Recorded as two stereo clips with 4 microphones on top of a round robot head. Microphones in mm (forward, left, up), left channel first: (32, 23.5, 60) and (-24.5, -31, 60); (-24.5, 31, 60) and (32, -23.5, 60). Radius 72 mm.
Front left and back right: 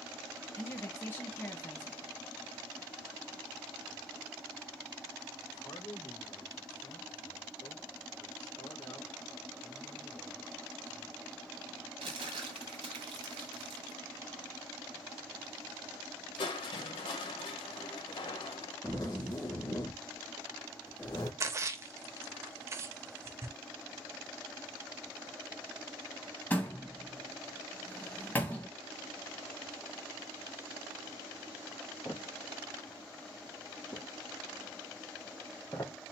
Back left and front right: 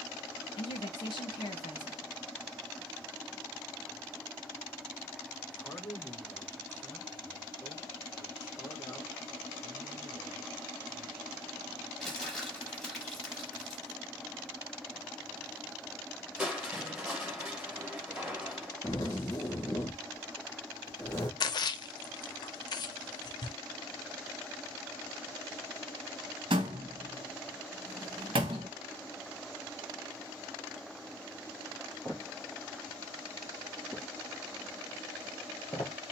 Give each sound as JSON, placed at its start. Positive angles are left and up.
{"t": 0.6, "sound": "a woman speaking", "azimuth_deg": 110, "distance_m": 1.4}
{"t": 5.5, "sound": "a man speaking", "azimuth_deg": 75, "distance_m": 2.5}
{"t": 12.0, "sound": "crumpling", "azimuth_deg": -140, "distance_m": 1.4}
{"t": 16.4, "sound": "crushing", "azimuth_deg": 40, "distance_m": 1.8}
{"t": 18.8, "sound": "a zipper", "azimuth_deg": 90, "distance_m": 1.8}
{"t": 21.4, "sound": "a splash", "azimuth_deg": 170, "distance_m": 0.6}
{"t": 26.5, "sound": "a door slam", "azimuth_deg": -25, "distance_m": 1.2}
{"t": 32.0, "sound": "footsteps", "azimuth_deg": 20, "distance_m": 2.0}